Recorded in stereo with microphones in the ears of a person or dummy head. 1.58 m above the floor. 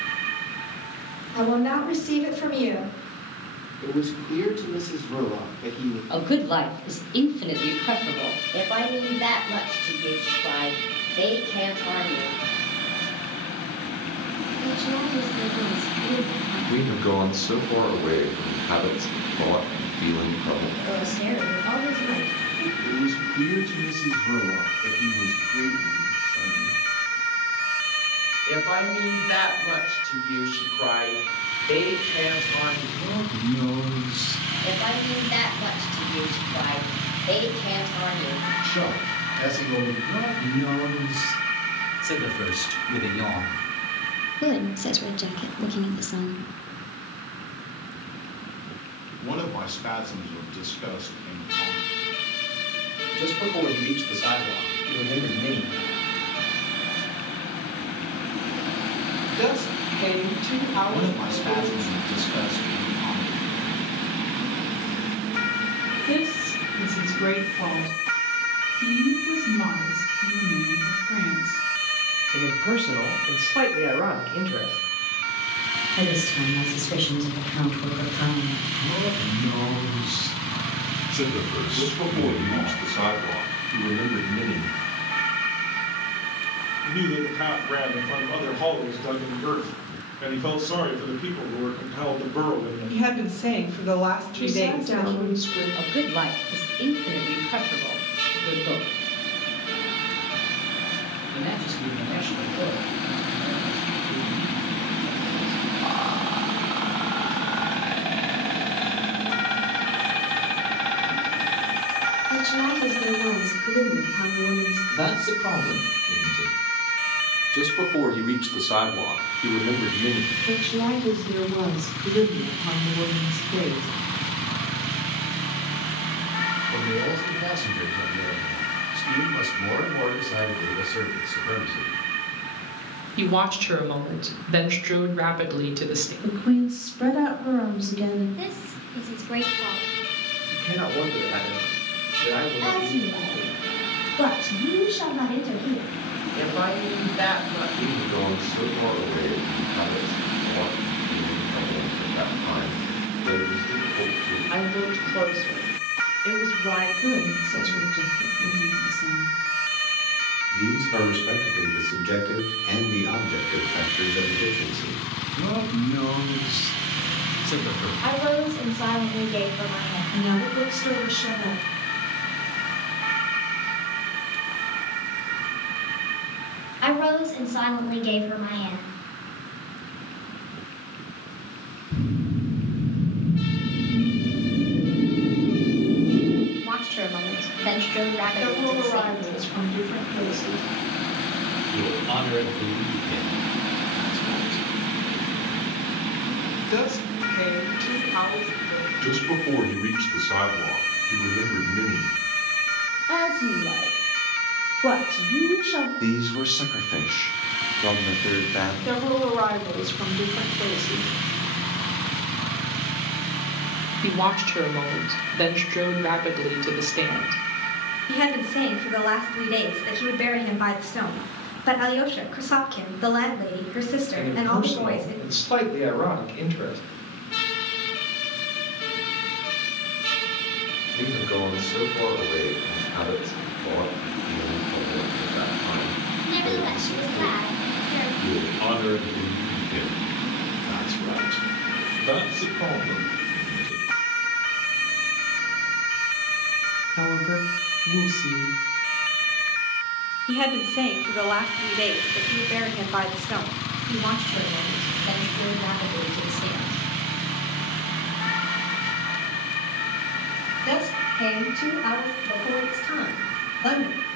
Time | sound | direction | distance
1.3 | a woman speaking | 50° left (ahead or behind) | 1.6 m
3.8 | a man speaking | 10° left (ahead or behind) | 1.4 m
6.1 | a man speaking | 20° left (ahead or behind) | 0.7 m
8.5 | a woman speaking | 40° right (ahead or behind) | 0.7 m
14.6 | a woman speaking | 35° right (ahead or behind) | 1.1 m
16.7 | a man speaking | 70° left (ahead or behind) | 0.5 m
20.8 | a woman speaking | 40° left (ahead or behind) | 1.3 m
22.8 | a man speaking | 30° left (ahead or behind) | 1.7 m
28.5 | a woman speaking | 55° left (ahead or behind) | 1.3 m
32.9 | a man speaking | 25° left (ahead or behind) | 0.5 m
34.6 | a woman speaking | 45° left (ahead or behind) | 1.9 m
38.6 | a man speaking | 60° left (ahead or behind) | 0.8 m
40.0 | a man speaking | 75° left (ahead or behind) | 0.8 m
44.4 | a woman speaking | 30° left (ahead or behind) | 0.5 m
49.2 | a man speaking | 40° left (ahead or behind) | 1.0 m
53.2 | a man speaking | 35° left (ahead or behind) | 1.5 m
59.4 | a woman speaking | 25° left (ahead or behind) | 1.3 m
60.9 | a man speaking | 15° left (ahead or behind) | 1.7 m
66.1 | a woman speaking | 45° left (ahead or behind) | 0.6 m
72.3 | a man speaking | 40° right (ahead or behind) | 0.6 m
76.0 | a woman speaking | 40° left (ahead or behind) | 1.1 m
78.8 | a man speaking | 35° right (ahead or behind) | 1.3 m
81.7 | a man speaking | 35° right (ahead or behind) | 1.1 m
86.8 | a man speaking | 5° left (ahead or behind) | 1.1 m
92.9 | a woman speaking | 35° left (ahead or behind) | 1.1 m
94.3 | a woman speaking | 70° left (ahead or behind) | 1.2 m
95.8 | a man speaking | 40° right (ahead or behind) | 0.7 m
101.3 | a man speaking | 25° right (ahead or behind) | 1.4 m
105.8 | a rattle | centre (ahead or behind) | 1.5 m
112.3 | a woman speaking | 75° left (ahead or behind) | 0.9 m
114.9 | a man speaking | 20° left (ahead or behind) | 1.2 m
117.5 | a man speaking | 20° left (ahead or behind) | 0.7 m
120.5 | a woman speaking | centre (ahead or behind) | 1.1 m
126.7 | a man speaking | 30° left (ahead or behind) | 1.9 m
133.2 | a woman speaking | 70° right (ahead or behind) | 0.6 m
136.2 | a woman speaking | 5° right (ahead or behind) | 0.9 m
138.4 | a woman speaking | 15° right (ahead or behind) | 0.7 m
140.5 | a man speaking | 40° right (ahead or behind) | 0.8 m
142.6 | a woman speaking | 30° left (ahead or behind) | 1.8 m
146.3 | a woman speaking | 5° left (ahead or behind) | 1.4 m
147.8 | a man speaking | 55° left (ahead or behind) | 1.1 m
154.5 | a woman speaking | 5° left (ahead or behind) | 1.0 m
157.0 | a woman speaking | 60° left (ahead or behind) | 0.8 m
160.5 | a man speaking | 40° left (ahead or behind) | 1.0 m
165.4 | a man speaking | 55° left (ahead or behind) | 0.5 m
168.0 | a woman speaking | 5° left (ahead or behind) | 1.3 m
170.1 | a woman speaking | 65° left (ahead or behind) | 0.9 m
176.8 | a woman speaking | 50° left (ahead or behind) | 1.9 m
181.9 | a whoosh | 35° left (ahead or behind) | 1.7 m
186.5 | a woman speaking | 20° right (ahead or behind) | 0.6 m
188.4 | a woman speaking | 35° left (ahead or behind) | 1.9 m
191.7 | a man speaking | 5° right (ahead or behind) | 1.5 m
196.7 | a woman speaking | 70° left (ahead or behind) | 0.6 m
199.0 | a man speaking | 5° right (ahead or behind) | 1.5 m
203.1 | a woman speaking | 5° left (ahead or behind) | 0.6 m
206.0 | a man speaking | 15° left (ahead or behind) | 0.5 m
208.8 | a woman speaking | centre (ahead or behind) | 0.8 m
214.0 | a woman speaking | 15° right (ahead or behind) | 0.5 m
218.1 | a woman speaking | 55° left (ahead or behind) | 0.8 m
224.2 | a man speaking | 35° left (ahead or behind) | 1.0 m
230.9 | a man speaking | 65° left (ahead or behind) | 1.2 m
236.3 | a woman speaking | 55° left (ahead or behind) | 0.8 m
238.2 | a man speaking | 65° left (ahead or behind) | 1.2 m
242.0 | a man speaking | 35° right (ahead or behind) | 0.8 m
247.0 | a woman speaking | 55° left (ahead or behind) | 0.6 m
250.3 | a woman speaking | centre (ahead or behind) | 0.6 m
253.9 | a woman speaking | 45° left (ahead or behind) | 1.1 m
260.6 | a woman speaking | 35° left (ahead or behind) | 1.9 m